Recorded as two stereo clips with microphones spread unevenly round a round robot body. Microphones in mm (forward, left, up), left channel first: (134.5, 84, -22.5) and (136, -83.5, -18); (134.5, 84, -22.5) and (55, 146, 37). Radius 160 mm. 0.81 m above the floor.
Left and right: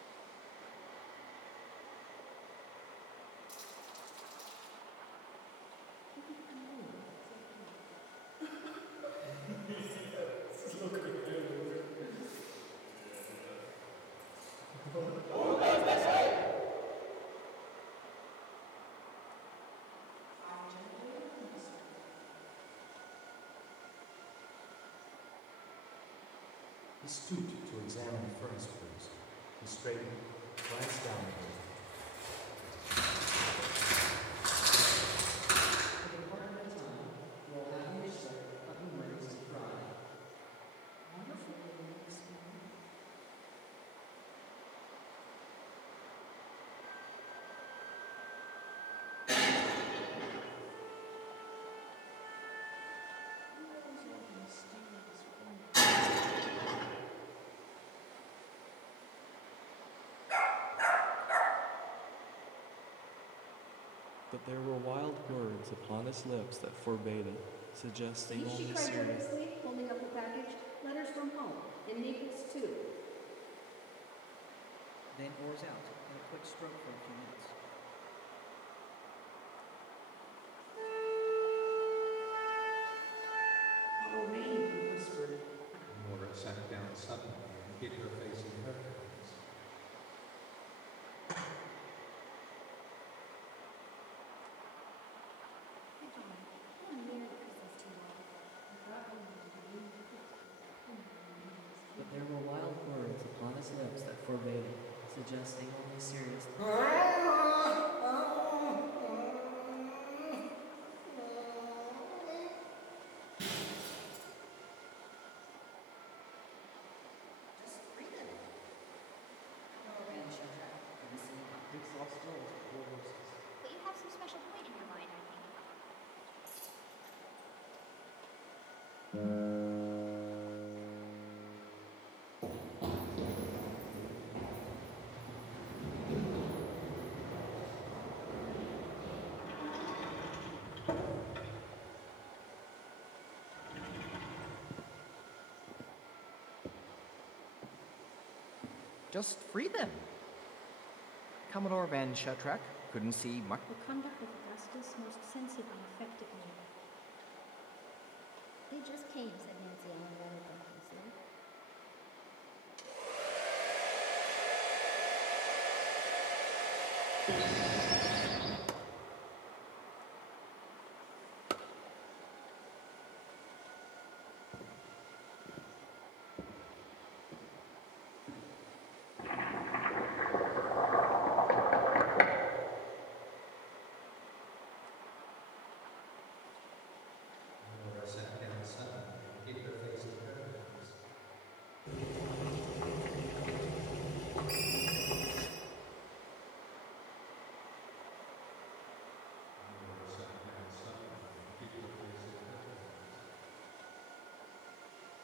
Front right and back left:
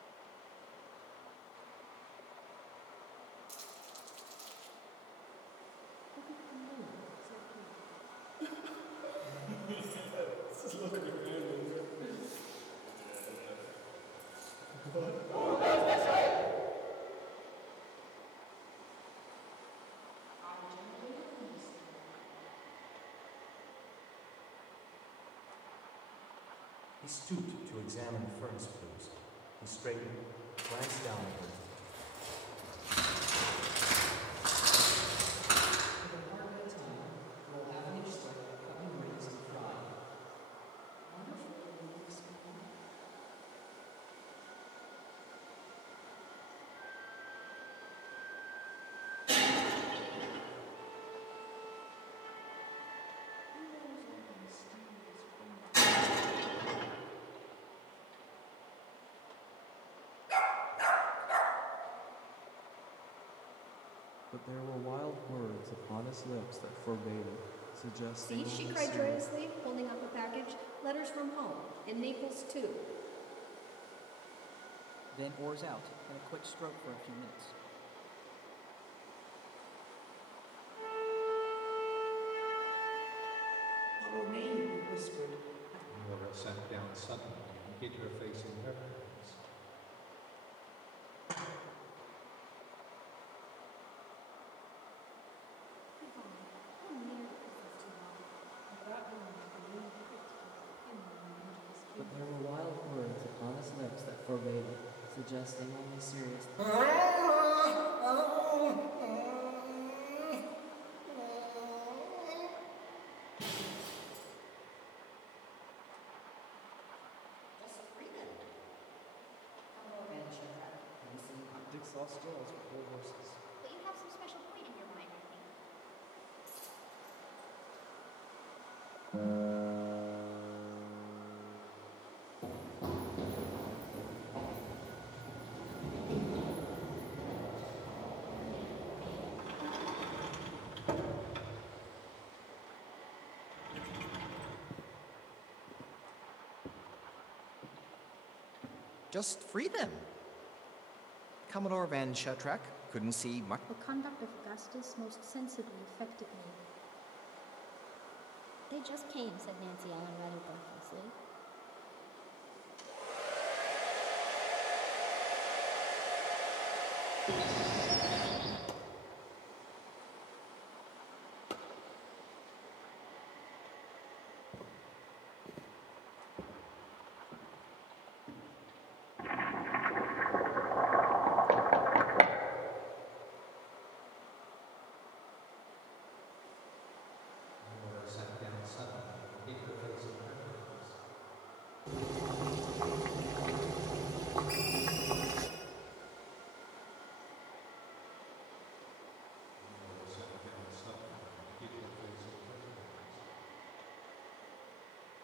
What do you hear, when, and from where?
3.5 s crumpling: 160° right, 1.5 m
6.2 s a woman speaking: 160° left, 1.5 m
8.4 s laughter: 160° right, 3 m
15.3 s a shout: 40° right, 3 m
20.4 s a woman speaking: 105° right, 6.5 m
27.0 s a man speaking: 25° left, 2.5 m
30.6 s tearing paper: 130° right, 6 m
36.0 s a man speaking: 175° left, 4 m
41.0 s a woman speaking: 15° right, 6.5 m
46.7 s a flute: 125° right, 2.5 m
49.3 s breaking glass: straight behind, 2.5 m
50.6 s a flute: 15° right, 6 m
53.5 s a woman speaking: 55° right, 4 m
55.7 s breaking glass: 20° left, 4 m
60.3 s a dog barking: 15° left, 5.5 m
64.3 s a man speaking: 45° right, 0.8 m
68.2 s a woman speaking: 160° left, 1.4 m
75.1 s a man speaking: 80° left, 0.9 m
80.8 s a flute: 30° right, 6.5 m
84.0 s a woman speaking: 175° right, 2.5 m
85.9 s a man speaking: 175° right, 1.7 m
91.3 s chopping: 150° right, 6.5 m
96.0 s a woman speaking: 80° right, 2.5 m
98.7 s a woman speaking: 130° left, 2.0 m
102.0 s a man speaking: 125° right, 1.0 m
106.6 s crying: 160° left, 1.3 m
113.4 s breaking glass: 90° right, 5.5 m
117.6 s a man speaking: 80° right, 4.5 m
121.7 s a man speaking: 165° left, 1.4 m
123.6 s a woman speaking: straight ahead, 4 m
126.5 s a dropped coin: 45° right, 6.5 m
129.1 s a guitar: 160° right, 2.5 m
132.4 s running footsteps: 105° right, 0.8 m; by 139.3 s 140° right, 8 m
139.4 s a sliding door: 150° left, 1.5 m
144.7 s footsteps: 35° left, 0.8 m; by 148.8 s 40° right, 3 m
149.1 s a man speaking: 10° left, 0.5 m
153.7 s a woman speaking: 65° left, 1.3 m
158.7 s a woman speaking: 90° left, 0.7 m
162.8 s a hair dryer: 60° right, 4 m
167.3 s a bird: 155° right, 0.6 m
168.7 s chopping: 50° right, 0.8 m
174.5 s footsteps: 40° left, 2 m; by 178.4 s 165° right, 4.5 m
179.2 s boiling: 30° left, 1.6 m
181.3 s knocking: 100° left, 0.6 m
187.6 s a man speaking: 105° right, 6 m
191.9 s boiling: 135° left, 0.6 m
194.5 s a ringtone: 65° right, 5.5 m
199.6 s a man speaking: 145° right, 4.5 m